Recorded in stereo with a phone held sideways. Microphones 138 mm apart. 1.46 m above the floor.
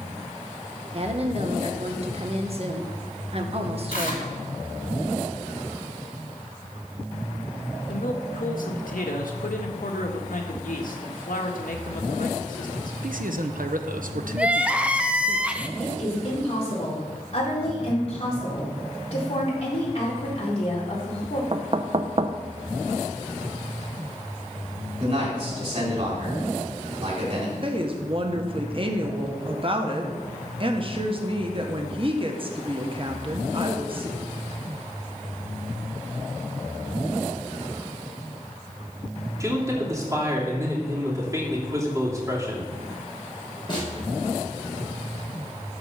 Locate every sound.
0.9 s a woman speaking: 45° right (ahead or behind), 1.3 m
3.9 s tearing paper: 80° left, 3 m
7.9 s a man speaking: 80° left, 1.6 m
13.0 s a man speaking: 85° right, 0.9 m
14.4 s crying: 10° right (ahead or behind), 0.6 m
15.8 s a woman speaking: 45° left (ahead or behind), 4 m
21.5 s knocking: 45° right (ahead or behind), 0.6 m
25.0 s a man speaking: 50° right (ahead or behind), 4 m
27.6 s a woman speaking: 40° right (ahead or behind), 1.2 m
39.4 s a man speaking: 25° right (ahead or behind), 3 m
43.7 s a snare drum: 35° left (ahead or behind), 4 m